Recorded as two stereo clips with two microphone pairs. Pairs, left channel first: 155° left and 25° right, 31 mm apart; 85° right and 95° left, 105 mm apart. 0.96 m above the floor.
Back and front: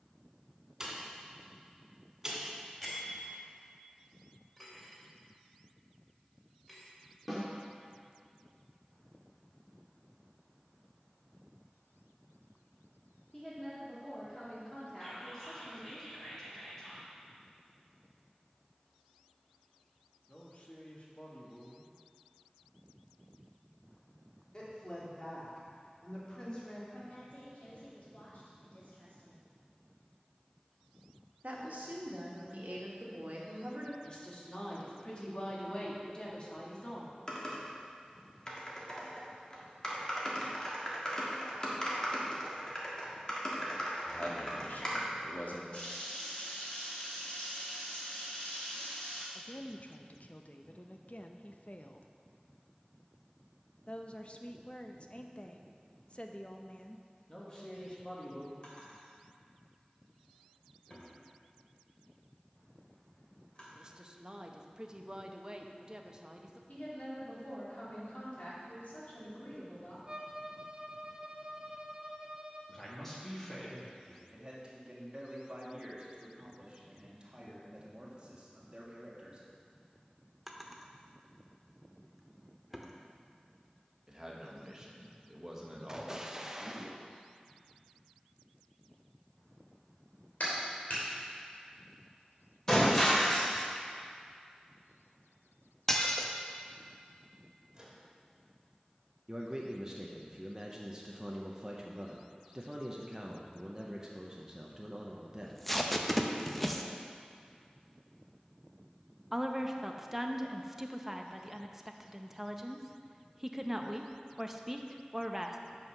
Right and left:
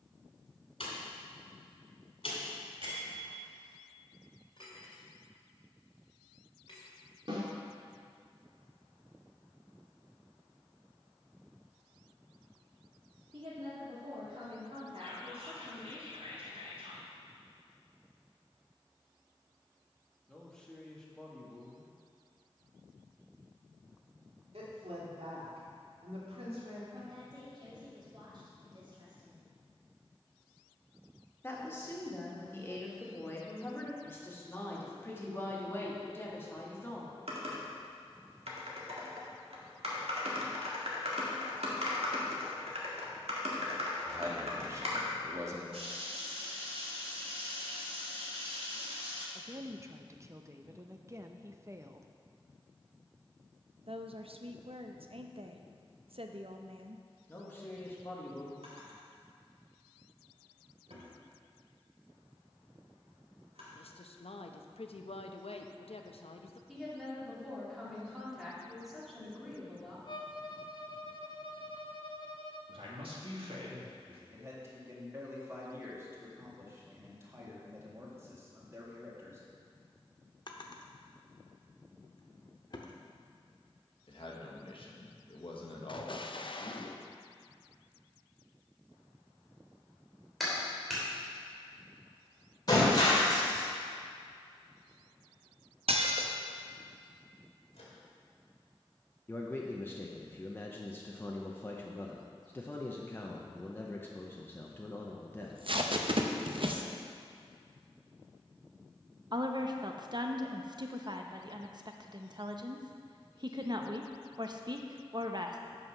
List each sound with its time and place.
0.8 s a pop: 95° right, 2.0 m
2.8 s a bell: 70° left, 2.5 m
4.6 s cutlery clinking: 125° right, 2.5 m
7.3 s a snare drum: 65° left, 1.6 m
13.3 s a woman speaking: 90° left, 1.7 m
15.0 s whispering: 80° left, 3 m
20.3 s a man speaking: 165° right, 1.5 m
24.5 s a woman speaking: 95° left, 2.5 m
26.9 s a woman speaking: 135° left, 2.5 m
31.4 s a woman speaking: 20° right, 1.6 m
34.0 s a woman speaking: 150° right, 1.7 m
37.3 s typing on a keyboard: 95° left, 1.6 m
44.0 s a man speaking: 155° left, 1.4 m
45.7 s a running tap: 110° left, 3 m
49.4 s a woman speaking: 155° left, 0.6 m
53.9 s a woman speaking: 110° left, 0.6 m
57.3 s a man speaking: 150° right, 1.7 m
58.6 s a drawer: 100° left, 3 m
63.8 s a woman speaking: 85° right, 0.7 m
66.7 s a woman speaking: 175° right, 2.5 m
70.1 s a violin: 75° right, 0.6 m
72.7 s a man speaking: 80° left, 2.0 m
74.3 s a man speaking: 35° left, 1.8 m
80.5 s a drawer: 110° right, 0.8 m
84.1 s a man speaking: 90° right, 1.3 m
85.9 s an explosion: 95° right, 0.5 m
90.4 s a clap: 175° right, 3 m
92.7 s breaking glass: 130° right, 2.5 m
95.9 s dishes clattering: 80° left, 0.7 m
97.7 s a microwave: 90° right, 1.9 m
99.3 s a man speaking: 65° right, 0.7 m
105.4 s tape being pulled: 75° left, 0.6 m
109.3 s a woman speaking: 55° left, 0.7 m